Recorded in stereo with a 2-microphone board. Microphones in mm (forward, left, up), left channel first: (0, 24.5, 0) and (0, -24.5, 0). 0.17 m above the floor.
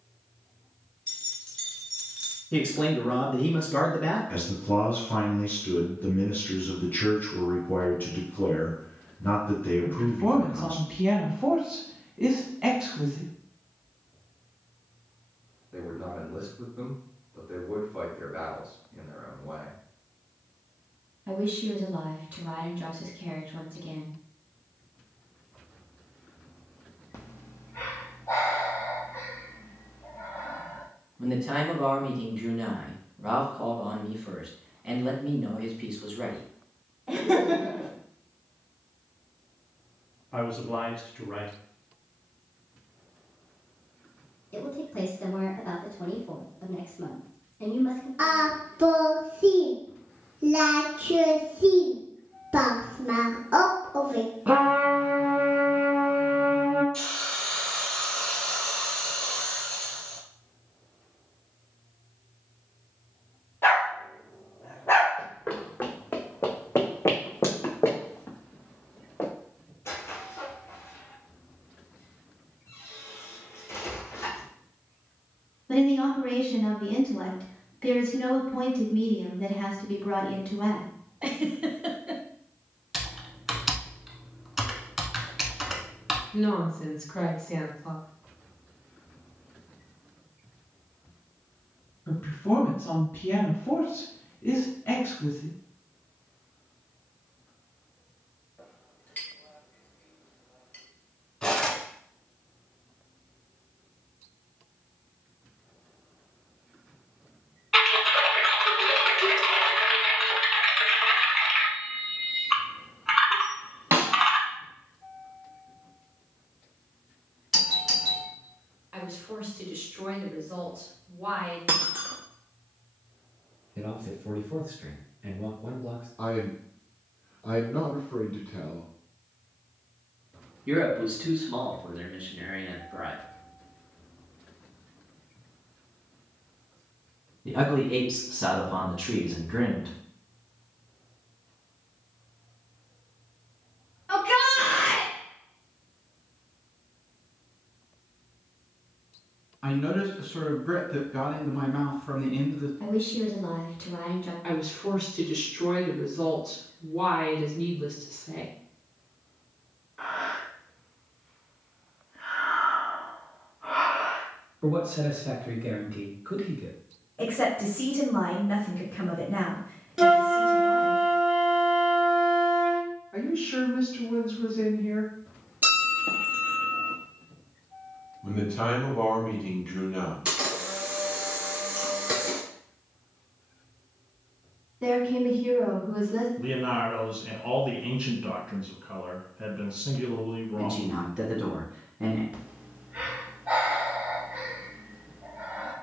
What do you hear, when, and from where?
1.1 s keys jangling: 30° left (ahead or behind), 1.7 m; by 2.4 s 30° right (ahead or behind), 1.2 m
2.5 s a man speaking: 20° left (ahead or behind), 1.6 m
4.3 s a man speaking: 40° left (ahead or behind), 2 m
9.8 s a woman speaking: 15° right (ahead or behind), 1.1 m
15.7 s a man speaking: 20° right (ahead or behind), 1.9 m
21.3 s a woman speaking: 35° right (ahead or behind), 1.5 m
27.1 s breathing: 85° left, 1.1 m
31.2 s a man speaking: 20° right (ahead or behind), 1.0 m
37.1 s laughter: 10° right (ahead or behind), 1.2 m
40.3 s a man speaking: 15° left (ahead or behind), 1.0 m
44.5 s a woman speaking: 45° left (ahead or behind), 1.7 m
48.2 s singing: 40° right (ahead or behind), 1.2 m
54.5 s a trumpet: 35° right (ahead or behind), 0.6 m
56.9 s a hiss: 15° left (ahead or behind), 0.8 m
63.6 s a dog barking: 55° left (ahead or behind), 1.4 m
65.2 s running footsteps: 15° left (ahead or behind), 0.9 m; by 69.3 s 55° left (ahead or behind), 1.6 m
69.8 s a squeak: 75° left (ahead or behind), 1.1 m
75.7 s a woman speaking: 25° left (ahead or behind), 1.5 m
81.2 s a giggle: 25° right (ahead or behind), 0.5 m
82.9 s typing on a keyboard: 5° right (ahead or behind), 0.6 m
86.3 s a woman speaking: 10° left (ahead or behind), 1.2 m
92.1 s a woman speaking: 55° left (ahead or behind), 2 m
98.6 s a clink: 35° left (ahead or behind), 2 m
101.4 s cutlery clinking: 15° left (ahead or behind), 0.8 m
107.7 s typing on a keyboard: 5° right (ahead or behind), 0.7 m
113.9 s a snare drum: 60° right (ahead or behind), 1.0 m
117.5 s a doorbell: centre (ahead or behind), 1.7 m
118.9 s a woman speaking: 40° right (ahead or behind), 1.9 m
121.7 s breaking glass: 50° right (ahead or behind), 1.0 m
123.8 s a man speaking: 35° right (ahead or behind), 1.8 m
126.2 s a man speaking: 35° left (ahead or behind), 2.0 m
130.7 s a man speaking: 30° right (ahead or behind), 1.1 m
137.4 s a man speaking: centre (ahead or behind), 1.7 m
144.1 s a shout: 20° left (ahead or behind), 1.5 m
149.6 s a man speaking: centre (ahead or behind), 1.3 m
152.8 s a woman speaking: 35° left (ahead or behind), 1.7 m
154.4 s a woman speaking: 10° left (ahead or behind), 1.3 m
160.0 s breathing: 5° left (ahead or behind), 0.6 m
164.6 s a man speaking: 35° right (ahead or behind), 1.4 m
167.2 s a woman speaking: 40° left (ahead or behind), 2 m
170.0 s a flute: 10° right (ahead or behind), 0.6 m
173.1 s a woman speaking: 25° left (ahead or behind), 1.7 m
175.6 s a bell: 45° right (ahead or behind), 0.7 m
178.2 s a man speaking: 20° left (ahead or behind), 1.0 m
180.2 s a camera shutter: 25° right (ahead or behind), 1.7 m
184.8 s a woman speaking: 25° right (ahead or behind), 1.4 m
186.4 s a man speaking: 20° right (ahead or behind), 1.4 m
190.6 s a man speaking: 20° right (ahead or behind), 1.1 m
192.3 s breathing: 35° right (ahead or behind), 1.3 m